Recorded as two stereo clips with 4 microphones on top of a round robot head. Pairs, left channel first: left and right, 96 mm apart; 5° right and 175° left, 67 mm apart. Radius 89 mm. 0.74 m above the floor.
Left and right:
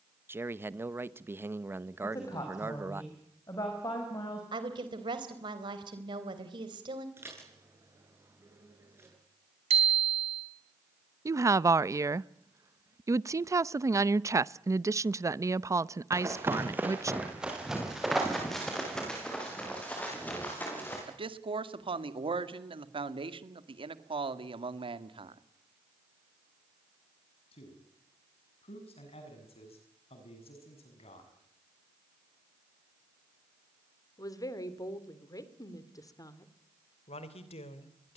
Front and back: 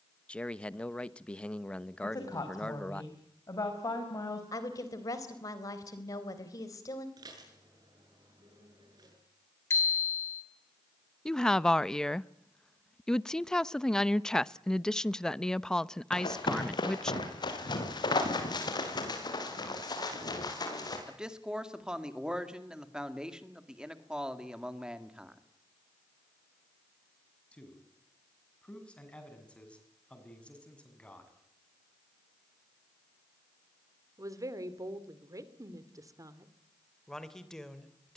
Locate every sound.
0.3 s a man speaking: 60° right, 1.0 m
2.0 s a woman speaking: 30° left, 5 m
4.5 s a woman speaking: 50° right, 4 m
7.2 s dishes clattering: 155° right, 7.5 m
9.7 s a bicycle bell: 65° right, 4.5 m
11.2 s a woman speaking: 80° right, 0.7 m
16.1 s running footsteps: 25° right, 5 m; by 21.0 s 15° left, 9 m
21.1 s a man speaking: 110° right, 2.0 m
27.5 s a man speaking: 65° left, 7 m
34.2 s a woman speaking: 140° left, 2.5 m
37.1 s a man speaking: 75° left, 3 m